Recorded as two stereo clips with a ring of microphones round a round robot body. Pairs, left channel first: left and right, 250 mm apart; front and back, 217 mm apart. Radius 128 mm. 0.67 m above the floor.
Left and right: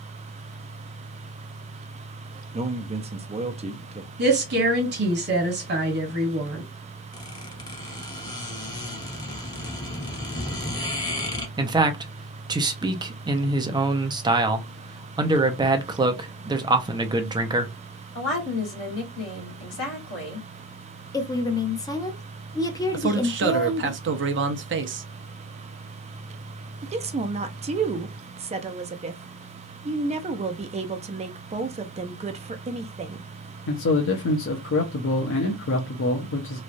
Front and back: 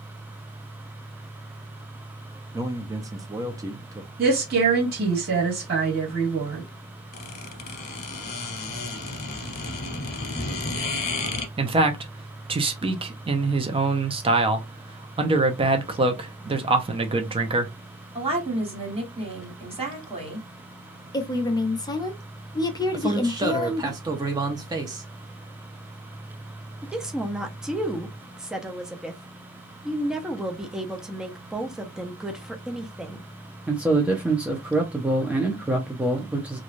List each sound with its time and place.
2.5 s a man speaking: 125° right, 0.5 m
4.2 s a woman speaking: 135° right, 1.4 m
7.1 s a squeak: 20° left, 0.7 m
11.6 s a man speaking: 145° right, 0.6 m
18.1 s a woman speaking: 120° left, 2 m
21.1 s a woman speaking: 40° left, 0.7 m
22.9 s a man speaking: 110° right, 0.7 m
26.8 s a woman speaking: 95° right, 0.5 m
33.7 s a man speaking: 95° left, 0.8 m